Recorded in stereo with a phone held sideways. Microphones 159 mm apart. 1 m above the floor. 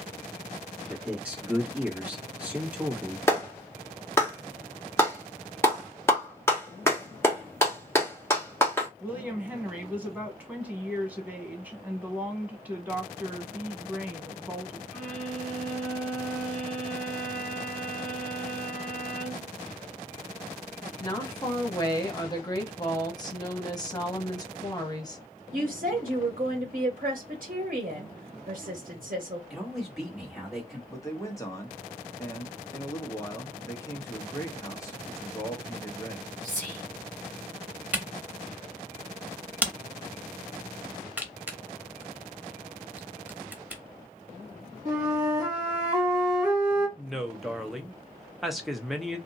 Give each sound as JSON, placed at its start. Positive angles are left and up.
{"t": 0.9, "sound": "a man speaking", "side_deg": -10, "distance_m": 1.3}
{"t": 3.3, "sound": "a clap", "side_deg": 15, "distance_m": 1.4}
{"t": 9.0, "sound": "a woman speaking", "side_deg": -10, "distance_m": 0.9}
{"t": 14.9, "sound": "a violin", "side_deg": 10, "distance_m": 2.0}
{"t": 21.0, "sound": "a woman speaking", "side_deg": 25, "distance_m": 0.8}
{"t": 25.5, "sound": "a woman speaking", "side_deg": -55, "distance_m": 0.9}
{"t": 29.5, "sound": "a man speaking", "side_deg": 0, "distance_m": 1.9}
{"t": 30.9, "sound": "a man speaking", "side_deg": 20, "distance_m": 1.0}
{"t": 36.4, "sound": "whispering", "side_deg": -50, "distance_m": 1.0}
{"t": 37.9, "sound": "a camera shutter", "side_deg": -10, "distance_m": 0.6}
{"t": 44.9, "sound": "a flute", "side_deg": -20, "distance_m": 1.7}
{"t": 47.0, "sound": "a woman speaking", "side_deg": 0, "distance_m": 0.6}